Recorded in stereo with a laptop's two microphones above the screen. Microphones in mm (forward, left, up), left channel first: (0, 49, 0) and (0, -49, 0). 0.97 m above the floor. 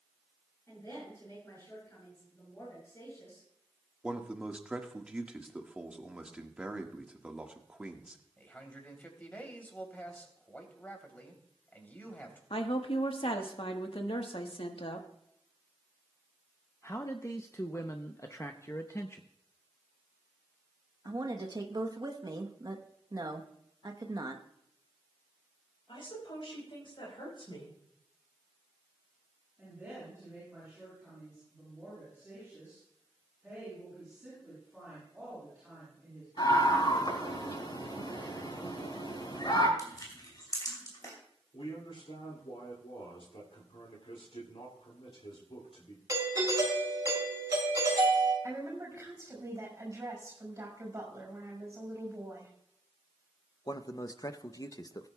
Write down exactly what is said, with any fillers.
And then, to make my shortcomings the more vexatious, one of the most dreadful duties that falls almost invariably to the lot of queens. A hundred and fifty days will pass quite rapidly, and you have... I hope you were satisfied with the nurse I sent up. How did these two women attract your attention? I wanted to take both with me, but no, I could not. I suppose she thinks that hurts me. And then, to make my shortcomings the more vexatious, Hay will be simply fine all the time in his... We understand why it was that Copernicus did not permit his book to be... I remembered constantly that address from Doctor Butler when I was a little boy. One of the most dreadful duties that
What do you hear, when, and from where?
0.7 s a woman speaking: 25° left (ahead or behind), 7.5 m
4.0 s a man speaking: 10° right (ahead or behind), 1.5 m
8.4 s a man speaking: 15° left (ahead or behind), 3 m
12.5 s a woman speaking: 70° left (ahead or behind), 1.2 m
16.8 s a man speaking: 30° left (ahead or behind), 0.6 m
21.1 s a woman speaking: 40° right (ahead or behind), 1.0 m
25.9 s a woman speaking: 60° left (ahead or behind), 4.5 m
29.6 s a woman speaking: 10° right (ahead or behind), 7.5 m
36.4 s a scream: 50° left (ahead or behind), 5 m
39.8 s crushing: 40° left (ahead or behind), 3 m
41.5 s a man speaking: 70° left (ahead or behind), 2.5 m
46.1 s a doorbell: 35° right (ahead or behind), 3.5 m
48.4 s a woman speaking: 30° right (ahead or behind), 5 m
53.7 s a man speaking: 40° left (ahead or behind), 0.6 m